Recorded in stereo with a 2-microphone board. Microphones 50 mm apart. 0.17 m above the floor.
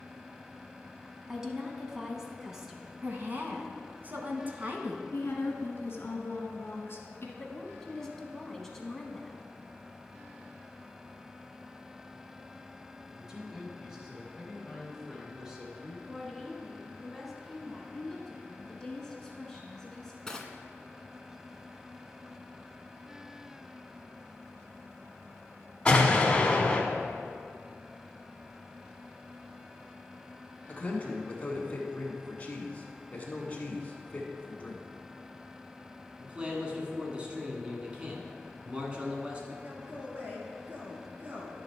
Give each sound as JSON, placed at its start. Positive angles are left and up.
{"t": 1.3, "sound": "a woman speaking", "side_deg": -10, "distance_m": 1.1}
{"t": 3.0, "sound": "a woman speaking", "side_deg": -35, "distance_m": 1.2}
{"t": 5.1, "sound": "a woman speaking", "side_deg": 50, "distance_m": 1.8}
{"t": 7.4, "sound": "a woman speaking", "side_deg": 10, "distance_m": 1.1}
{"t": 13.1, "sound": "a man speaking", "side_deg": -15, "distance_m": 3.0}
{"t": 16.1, "sound": "a woman speaking", "side_deg": -5, "distance_m": 1.8}
{"t": 17.9, "sound": "a woman speaking", "side_deg": 10, "distance_m": 1.7}
{"t": 20.3, "sound": "crushing", "side_deg": 15, "distance_m": 0.8}
{"t": 25.9, "sound": "an explosion", "side_deg": 20, "distance_m": 1.2}
{"t": 30.7, "sound": "a man speaking", "side_deg": 30, "distance_m": 1.5}
{"t": 36.2, "sound": "a man speaking", "side_deg": -20, "distance_m": 1.5}
{"t": 39.6, "sound": "a man speaking", "side_deg": -40, "distance_m": 2.5}